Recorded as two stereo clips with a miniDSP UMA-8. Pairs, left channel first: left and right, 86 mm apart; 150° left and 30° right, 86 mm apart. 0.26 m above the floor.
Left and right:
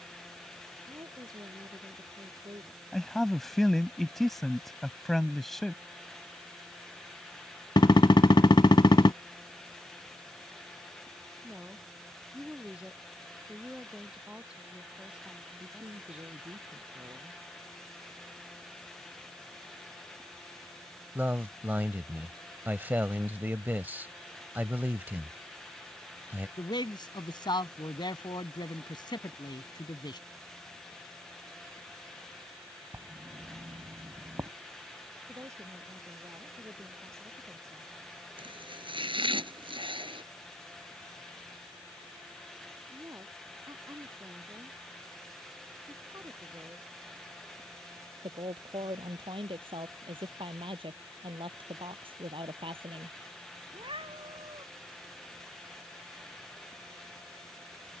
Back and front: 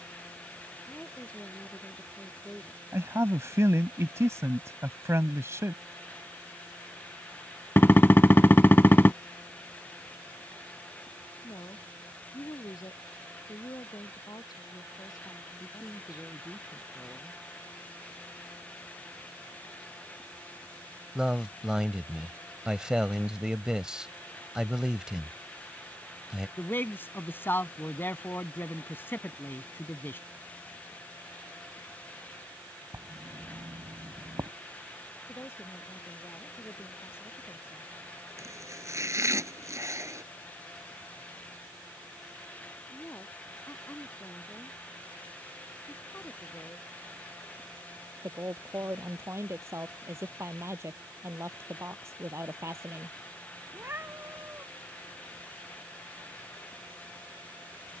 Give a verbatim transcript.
Why is there navigator called Vader? I have a feeling it isn't a friendly ship. No, you will lose it, so you are going to alter your first time to become a very decent girl. Love blinded me. I fell into the abyss. I believed him. I... The Whigs of the South were therefore driven precipitately to division. For those who know anything about it, it would be impossible to think so. Yes, I I'm a stranger. I thought it was old. The gold cord untwined itself as if by magic and left the box without a fastening.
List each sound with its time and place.
0.9 s a woman speaking: 135° right
2.9 s a man speaking: 5° left
7.8 s a gunshot: 90° left
11.4 s a woman speaking: 165° right
15.6 s a woman speaking: 135° right
21.1 s a man speaking: 95° right
26.6 s a man speaking: 90° left
32.9 s writing: 55° right
35.3 s a woman speaking: 145° right
38.4 s chopping: 85° right
42.9 s a woman speaking: 145° right
48.2 s a woman speaking: 90° right
53.7 s a cat meowing: 95° right